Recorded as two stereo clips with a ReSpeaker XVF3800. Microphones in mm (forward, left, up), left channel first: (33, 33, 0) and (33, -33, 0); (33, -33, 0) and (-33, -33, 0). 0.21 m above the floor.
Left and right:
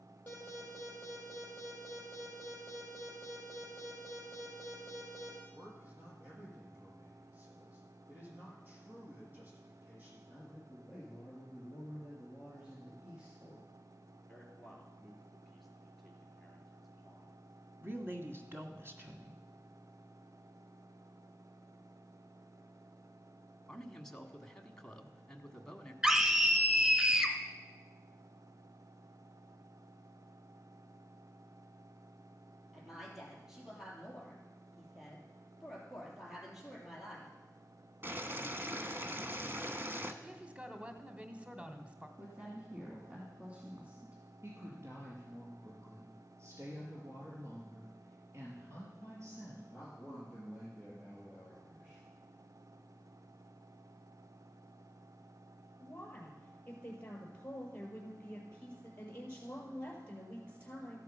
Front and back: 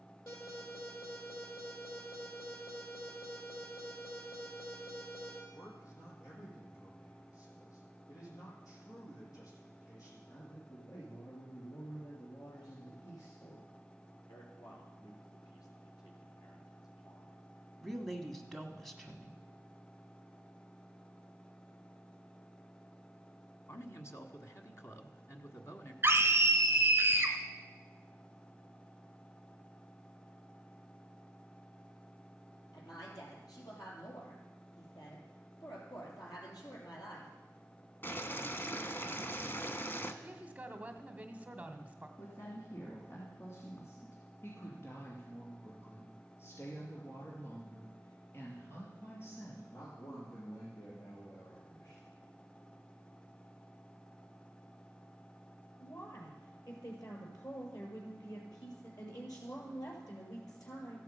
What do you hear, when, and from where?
0.3 s an alarm: 30° left, 5.5 m
5.5 s a man speaking: 30° right, 7.5 m
10.3 s a man speaking: 15° right, 5.5 m
14.3 s a man speaking: 5° left, 5 m
17.8 s a woman speaking: 85° right, 1.7 m
23.7 s a man speaking: 10° left, 1.5 m
26.0 s a scream: 155° right, 1.9 m
32.7 s a woman speaking: 5° right, 6 m
38.0 s boiling: 45° right, 1.0 m
40.2 s a man speaking: 140° right, 1.1 m
42.2 s a woman speaking: 25° right, 2.5 m
44.4 s a woman speaking: 50° right, 4 m
49.7 s a man speaking: 20° right, 7.5 m
55.8 s a woman speaking: 25° left, 5.5 m